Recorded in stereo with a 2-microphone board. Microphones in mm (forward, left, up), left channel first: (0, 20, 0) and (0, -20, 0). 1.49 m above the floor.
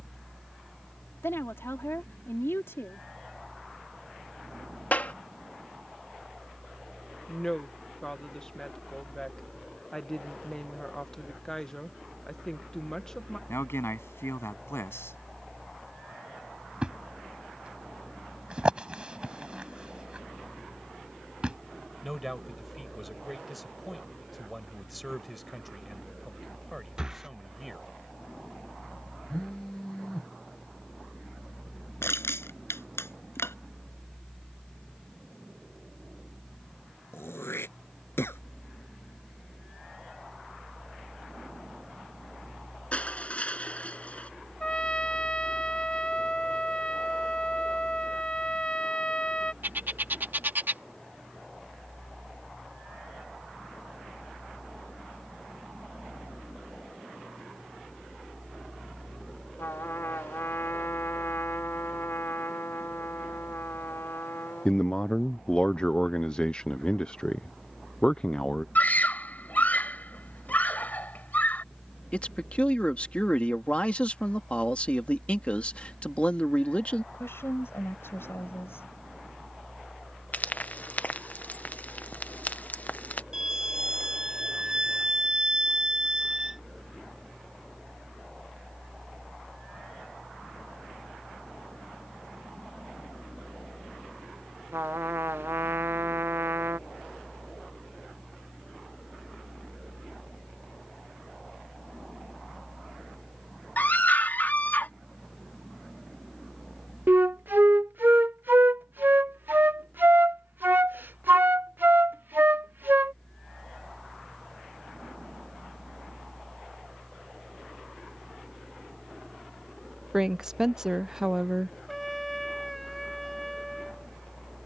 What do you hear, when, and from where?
1.2 s a woman speaking: 80° left
4.9 s a clap: 40° left (ahead or behind)
7.3 s a woman speaking: 15° left (ahead or behind)
13.5 s a man speaking: 80° left
16.8 s a thud: 25° right (ahead or behind)
22.0 s a man speaking: centre (ahead or behind)
27.0 s breathing: 20° right (ahead or behind)
29.3 s a phone buzzing: 20° left (ahead or behind)
32.0 s crushing: 85° left
37.1 s throat clearing: 75° left (ahead or behind)
42.9 s crushing: 35° left (ahead or behind)
44.6 s a trumpet: 25° left (ahead or behind)
49.6 s a bird: 55° right (ahead or behind)
59.6 s a trumpet: 80° left
64.7 s a man speaking: 25° left (ahead or behind)
68.8 s a scream: 40° left (ahead or behind)
72.1 s a man speaking: 30° left (ahead or behind)
77.1 s a woman speaking: 75° left (ahead or behind)
80.3 s frying: 40° left (ahead or behind)
83.3 s a violin: 15° right (ahead or behind)
94.7 s a trumpet: 70° right (ahead or behind)
103.8 s a scream: 45° left (ahead or behind)
107.1 s a flute: 55° right (ahead or behind)
120.1 s a woman speaking: 15° right (ahead or behind)
121.9 s a trumpet: 5° left (ahead or behind)